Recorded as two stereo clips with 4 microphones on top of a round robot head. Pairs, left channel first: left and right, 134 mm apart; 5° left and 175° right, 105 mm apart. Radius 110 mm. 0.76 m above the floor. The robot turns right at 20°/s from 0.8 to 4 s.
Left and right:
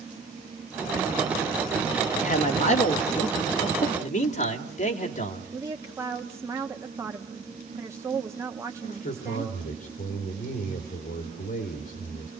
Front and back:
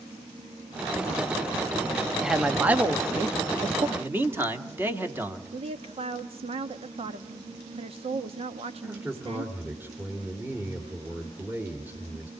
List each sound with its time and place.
2.2 s a man speaking: 100° left, 1.3 m; by 3.9 s 130° left, 1.3 m
4.0 s a man speaking: 115° left, 2 m
5.5 s a woman speaking: 160° right, 1.0 m
8.8 s a man speaking: 115° left, 3 m